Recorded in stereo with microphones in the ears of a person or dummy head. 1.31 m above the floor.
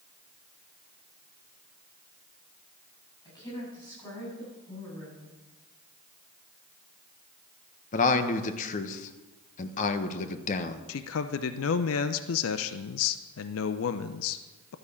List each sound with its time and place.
3.2 s a woman speaking: 20° left (ahead or behind), 8 m; by 5.4 s 15° left (ahead or behind), 10 m
7.9 s a man speaking: 45° left (ahead or behind), 1.3 m
10.9 s a man speaking: 80° left, 0.7 m